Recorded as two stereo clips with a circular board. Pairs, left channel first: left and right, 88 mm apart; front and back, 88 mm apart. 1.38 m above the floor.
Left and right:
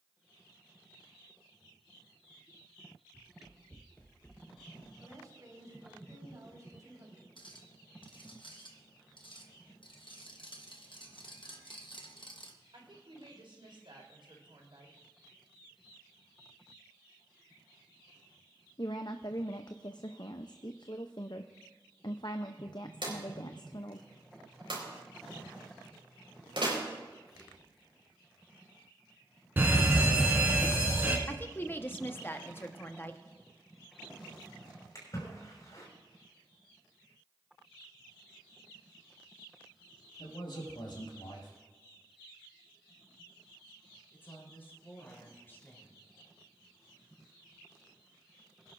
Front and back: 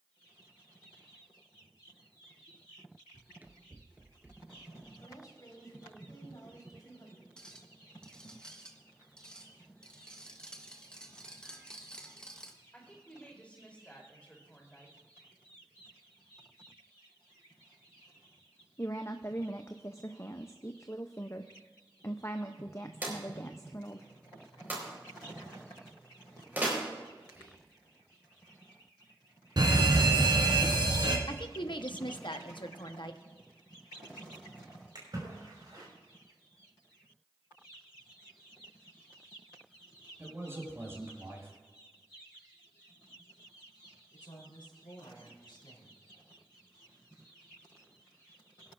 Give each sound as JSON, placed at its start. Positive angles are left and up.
{"t": 3.1, "sound": "running footsteps", "azimuth_deg": -160, "distance_m": 1.4}
{"t": 5.0, "sound": "a woman speaking", "azimuth_deg": -45, "distance_m": 4.0}
{"t": 7.4, "sound": "a clink", "azimuth_deg": 80, "distance_m": 1.1}
{"t": 12.7, "sound": "a woman speaking", "azimuth_deg": -75, "distance_m": 4.5}
{"t": 18.8, "sound": "a woman speaking", "azimuth_deg": 60, "distance_m": 0.6}
{"t": 23.0, "sound": "a drawer", "azimuth_deg": -110, "distance_m": 5.0}
{"t": 27.3, "sound": "whispering", "azimuth_deg": -120, "distance_m": 7.5}
{"t": 29.6, "sound": "a fire alarm", "azimuth_deg": -155, "distance_m": 1.9}
{"t": 31.3, "sound": "a woman speaking", "azimuth_deg": 25, "distance_m": 1.1}
{"t": 35.0, "sound": "a splash", "azimuth_deg": 140, "distance_m": 6.0}
{"t": 40.2, "sound": "a man speaking", "azimuth_deg": 120, "distance_m": 6.0}
{"t": 44.1, "sound": "a woman speaking", "azimuth_deg": 25, "distance_m": 3.5}